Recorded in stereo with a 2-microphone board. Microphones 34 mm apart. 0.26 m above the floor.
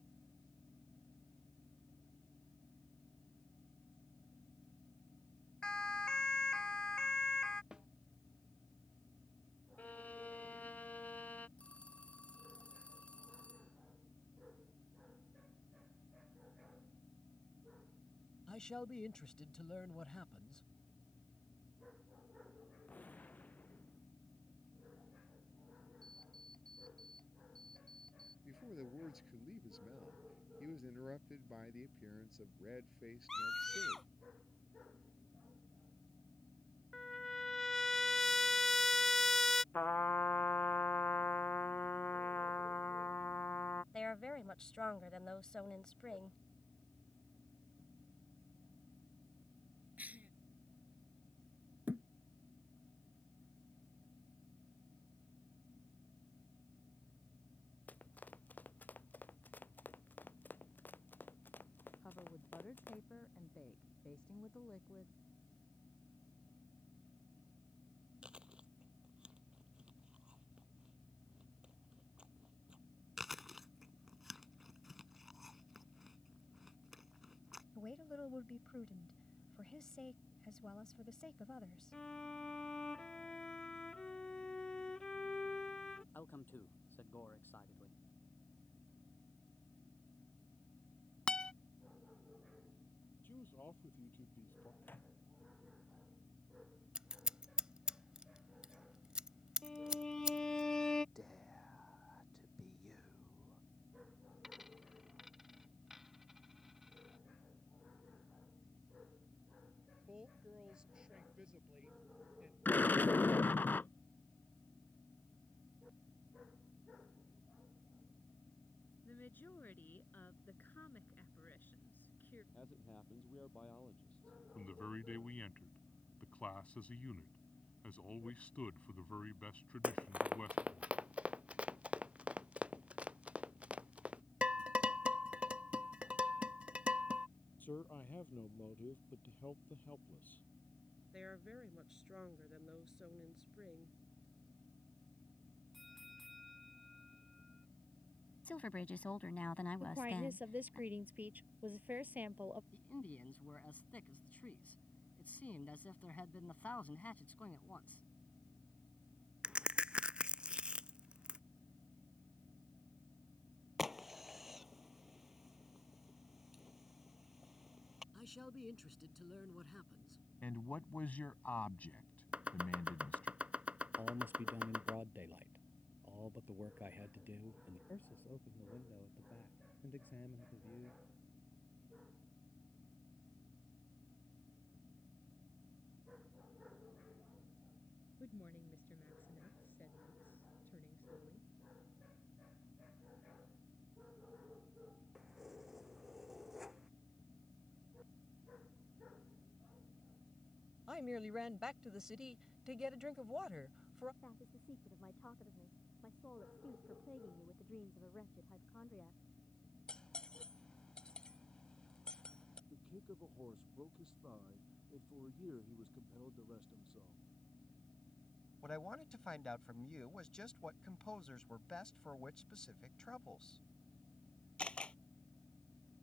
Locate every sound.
5.6 s a siren: 25° left (ahead or behind); by 7.6 s 20° left (ahead or behind)
7.7 s a snare drum: 25° right (ahead or behind)
9.8 s a violin: 55° left (ahead or behind)
11.6 s a phone ringing: 40° left (ahead or behind)
18.5 s a man speaking: 25° left (ahead or behind)
22.9 s a gunshot: 55° left (ahead or behind)
26.0 s an alarm clock: 15° left (ahead or behind)
28.4 s a man speaking: 10° right (ahead or behind)
33.3 s a scream: 10° left (ahead or behind)
36.9 s a trumpet: 10° left (ahead or behind)
39.7 s a trumpet: 60° left (ahead or behind)
43.9 s a woman speaking: 25° left (ahead or behind)
50.0 s a cough: 50° right (ahead or behind)
51.9 s a thud: 65° right (ahead or behind)
57.9 s running footsteps: 50° left (ahead or behind); by 63.0 s 80° left
62.0 s a woman speaking: 30° left (ahead or behind)
68.2 s chewing: 30° right (ahead or behind)
73.2 s chewing: 5° right (ahead or behind)
77.8 s a woman speaking: 20° left (ahead or behind)
81.9 s a violin: 20° left (ahead or behind)
86.1 s a man speaking: 75° left (ahead or behind)
91.3 s a guitar: 30° left (ahead or behind)
93.2 s a man speaking: 75° left (ahead or behind)
94.8 s a microwave: 70° left (ahead or behind)
97.0 s scissors: 20° right (ahead or behind)
99.6 s a violin: 20° left (ahead or behind)
101.2 s whispering: 10° left (ahead or behind)
104.4 s a dropped coin: 10° right (ahead or behind)
110.1 s a woman speaking: 25° right (ahead or behind)
112.7 s an explosion: 75° left (ahead or behind)
119.0 s a woman speaking: 70° left (ahead or behind)
122.5 s a man speaking: 35° left (ahead or behind)
124.5 s a man speaking: 40° left (ahead or behind)
129.8 s running footsteps: 45° right (ahead or behind); by 134.2 s 40° right (ahead or behind)
134.4 s dishes clattering: 35° right (ahead or behind)
137.6 s a man speaking: 60° left (ahead or behind)
141.1 s a woman speaking: 15° right (ahead or behind)
145.7 s a bell: 5° left (ahead or behind)
148.4 s a woman speaking: 45° left (ahead or behind)
149.8 s a woman speaking: 55° right (ahead or behind)
152.7 s a man speaking: 50° left (ahead or behind)
159.4 s a crack: 30° right (ahead or behind)
163.8 s a crack: 10° right (ahead or behind)
168.1 s a man speaking: centre (ahead or behind)
170.4 s a man speaking: 50° left (ahead or behind)
172.3 s chopping: 40° right (ahead or behind)
174.0 s a man speaking: 70° right (ahead or behind)
177.9 s a man speaking: 60° left (ahead or behind)
188.2 s a woman speaking: 70° left (ahead or behind)
195.2 s keys jangling: 10° right (ahead or behind)
200.9 s a woman speaking: 15° right (ahead or behind)
204.2 s a woman speaking: 35° left (ahead or behind)
209.9 s cutlery clinking: 30° left (ahead or behind)
212.7 s a man speaking: 20° right (ahead or behind)
218.6 s a man speaking: 25° left (ahead or behind)
224.6 s a camera shutter: 35° left (ahead or behind)